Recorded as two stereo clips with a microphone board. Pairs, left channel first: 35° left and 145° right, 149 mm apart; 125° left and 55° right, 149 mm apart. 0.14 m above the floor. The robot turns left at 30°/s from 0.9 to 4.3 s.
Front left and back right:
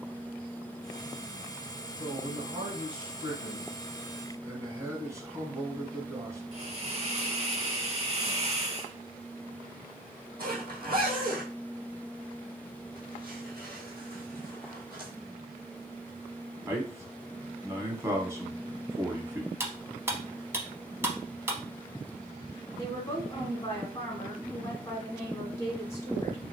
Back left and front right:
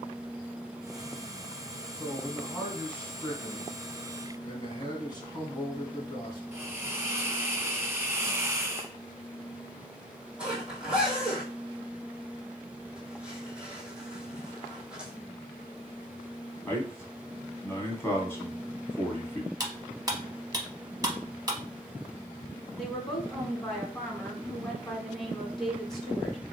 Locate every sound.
2.0 s a man speaking: 130° right, 1.3 m; by 6.4 s 160° left, 1.3 m
6.5 s a hiss: 120° right, 0.7 m
10.4 s a zipper: 140° right, 1.3 m
16.7 s a man speaking: 170° left, 1.1 m
19.6 s cutlery clinking: 90° right, 0.7 m
22.8 s a woman speaking: 40° left, 1.1 m